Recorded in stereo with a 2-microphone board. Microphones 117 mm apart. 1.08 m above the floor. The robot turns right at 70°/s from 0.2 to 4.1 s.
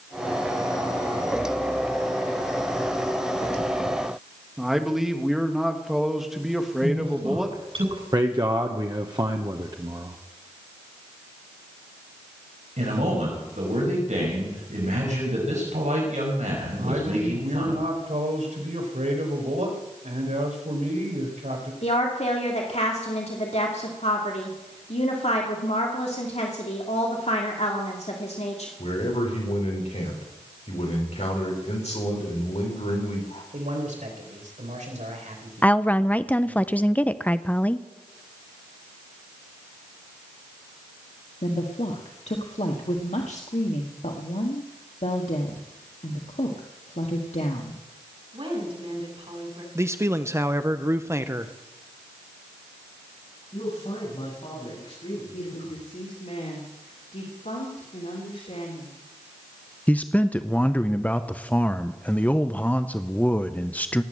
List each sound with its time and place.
4.6 s a man speaking: 5° right (ahead or behind), 1.7 m
6.8 s a woman speaking: 50° right (ahead or behind), 9 m
8.1 s a man speaking: 35° right (ahead or behind), 1.2 m
12.8 s a man speaking: 80° right, 5.5 m
16.8 s a man speaking: 75° right (ahead or behind), 4.5 m
21.8 s a woman speaking: 65° left (ahead or behind), 2.5 m
28.8 s a man speaking: 65° left (ahead or behind), 5 m
33.5 s a man speaking: 80° right, 4 m
35.6 s a woman speaking: 10° left (ahead or behind), 0.6 m
41.4 s a woman speaking: 70° left (ahead or behind), 1.6 m
48.3 s a woman speaking: 50° right (ahead or behind), 7 m
49.8 s a man speaking: 20° right (ahead or behind), 0.8 m
53.5 s a man speaking: 55° left (ahead or behind), 8.5 m
55.3 s a woman speaking: 75° left (ahead or behind), 3.5 m
59.9 s a man speaking: 10° left (ahead or behind), 0.7 m